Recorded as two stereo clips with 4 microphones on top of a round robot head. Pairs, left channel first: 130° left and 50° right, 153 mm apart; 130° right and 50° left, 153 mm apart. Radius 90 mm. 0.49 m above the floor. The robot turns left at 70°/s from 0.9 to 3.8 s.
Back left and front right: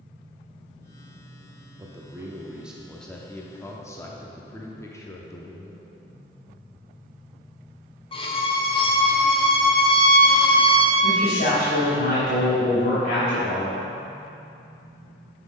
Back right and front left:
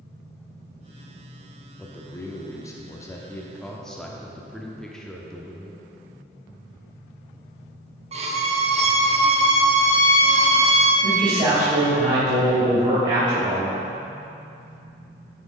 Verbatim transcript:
But the real reason was that he had caught sight of the pretty picture at the window. Mister Sassenach and I drove over after all.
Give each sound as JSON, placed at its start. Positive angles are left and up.
{"t": 1.8, "sound": "a man speaking", "azimuth_deg": -65, "distance_m": 0.9}
{"t": 8.1, "sound": "a violin", "azimuth_deg": 85, "distance_m": 1.0}
{"t": 11.0, "sound": "a man speaking", "azimuth_deg": 110, "distance_m": 2.5}